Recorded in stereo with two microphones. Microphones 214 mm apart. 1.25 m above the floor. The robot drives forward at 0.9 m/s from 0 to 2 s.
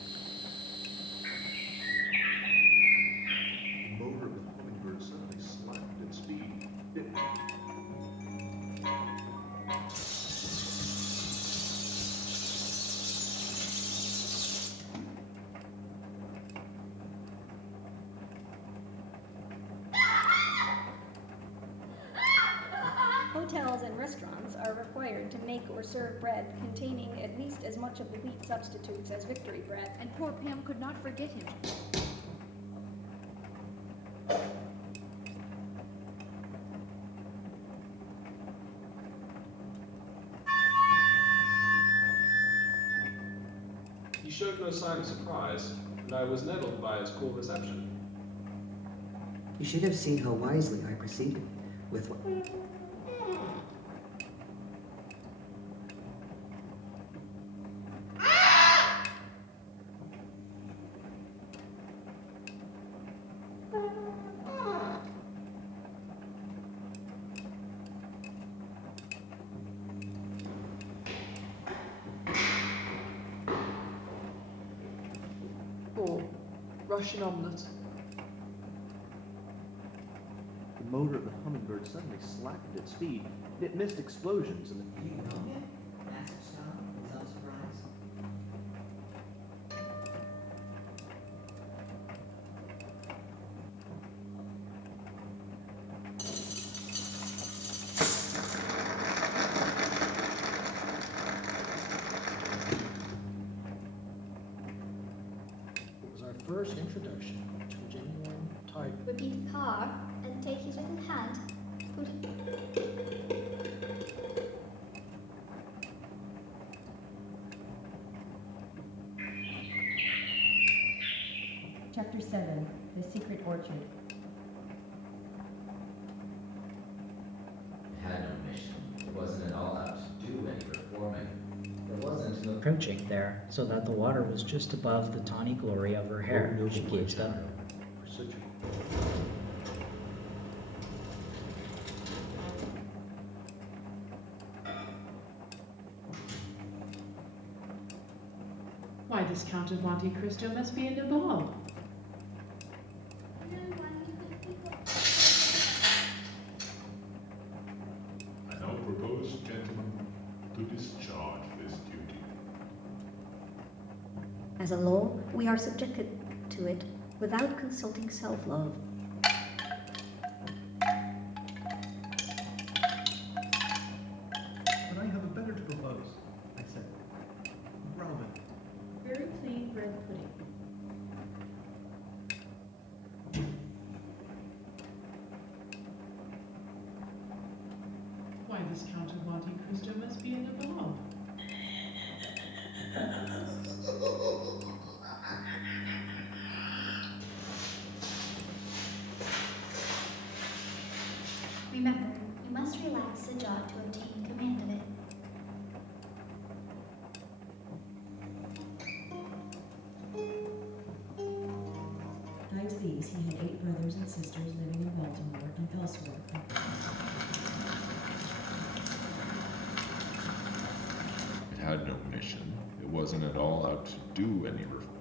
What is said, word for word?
The motor of the Hummingbird suddenly slackened its speed. It Hotels and restaurants are required to make or serve bread containing at least as much of the wheat substitutes as Victory bread. And poor Pam could not forget him. He showed no sign of surprise, and I was nettled by his cool reception. You should have seen how wisely I proceeded with what... Russian omelette. The motor of the Hummingbird suddenly slackened its speed. It missed explosions and the... Do you know him? asked Scott, in some surprise. First introduction to a genuine type. Repeat car and take his little hand. Put it. Chapter seven, The Secret Orchard. It had no mission. It wasn't at all out to do any performing. There wasn't an approaching there, so that the water was just above the tawny glory of her hair. Oh, no, she gazed up. For such a... Why, this Count of Monte Cristo must be in the ball. I now propose, gentlemen, to discharge this duty. As a law, we are subjected to it without consulting self-love. But I have a better to propose, I said. Browman. Very plain bread pudding. Why, this Count of Monte Cristo must be in the ball. Remember, you must relax the jaw to obtain command of it. Besides these, he had eight brothers and sisters living in Baltimore and elsewhere. It had no mission. It wasn't at all out to do any reform.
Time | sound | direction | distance
1.2 | a bird | 10° left (ahead or behind) | 2.5 m
3.9 | a man speaking | 70° right (ahead or behind) | 1.3 m
7.2 | a chime | 55° left (ahead or behind) | 1.2 m
9.9 | a bird | 25° left (ahead or behind) | 1.6 m
14.8 | a splash | 30° right (ahead or behind) | 1.2 m
19.9 | a scream | 70° right (ahead or behind) | 1.6 m
23.3 | a woman speaking | 25° right (ahead or behind) | 0.7 m
30.0 | a woman speaking | 15° left (ahead or behind) | 0.8 m
31.6 | writing | 65° right (ahead or behind) | 1.8 m
34.3 | a whoosh | 85° right | 1.5 m
40.5 | a flute | centre (ahead or behind) | 3.5 m
44.2 | a man speaking | 25° right (ahead or behind) | 4 m
49.6 | a man speaking | 70° right (ahead or behind) | 1.3 m
52.2 | a squeak | 35° left (ahead or behind) | 0.5 m
58.2 | a scream | 80° right | 2.5 m
63.7 | a squeak | 15° left (ahead or behind) | 0.6 m
70.5 | footsteps | 75° right (ahead or behind) | 4 m
76.0 | a woman speaking | 15° right (ahead or behind) | 1.3 m
80.8 | a man speaking | 5° right (ahead or behind) | 0.5 m
84.9 | a man speaking | 75° right (ahead or behind) | 4 m
89.7 | a guitar | 50° right (ahead or behind) | 2.5 m
96.2 | a dropped coin | 10° left (ahead or behind) | 1.9 m
98.0 | crumpling | 55° right (ahead or behind) | 0.8 m
102.7 | a drawer | 50° left (ahead or behind) | 1.2 m
106.0 | a man speaking | 5° left (ahead or behind) | 1.3 m
109.1 | a woman speaking | 20° left (ahead or behind) | 1.9 m
112.2 | dishes clattering | 30° left (ahead or behind) | 2 m
119.2 | a bird | 30° right (ahead or behind) | 3.5 m
121.9 | a woman speaking | 60° right (ahead or behind) | 0.8 m
127.9 | a man speaking | 35° right (ahead or behind) | 5 m
132.6 | a man speaking | 65° right (ahead or behind) | 0.6 m
136.3 | a man speaking | 70° right (ahead or behind) | 1.2 m
138.6 | a cupboard door | 60° right (ahead or behind) | 1.2 m
144.7 | a microwave | 80° right | 5 m
149.1 | a woman speaking | 55° right (ahead or behind) | 1.9 m
153.3 | a child speaking | 85° right | 2 m
154.9 | tearing paper | 20° right (ahead or behind) | 4 m
158.4 | a man speaking | 5° left (ahead or behind) | 4.5 m
164.6 | a woman speaking | 10° right (ahead or behind) | 1.1 m
169.2 | a chime | centre (ahead or behind) | 0.9 m
174.9 | a man speaking | 75° left (ahead or behind) | 2.5 m
179.0 | a woman speaking | 75° right (ahead or behind) | 3 m
183.3 | a thud | 35° left (ahead or behind) | 1.4 m
188.5 | a woman speaking | 85° right | 2.5 m
191.4 | laughter | 65° right (ahead or behind) | 4 m
197.2 | footsteps | 10° left (ahead or behind) | 2.5 m
201.7 | a woman speaking | 50° left (ahead or behind) | 3 m
208.6 | a guitar | 30° right (ahead or behind) | 1.9 m
212.5 | a woman speaking | 65° left (ahead or behind) | 3.5 m
216.5 | frying | 75° left (ahead or behind) | 0.7 m
221.5 | a man speaking | 45° left (ahead or behind) | 0.6 m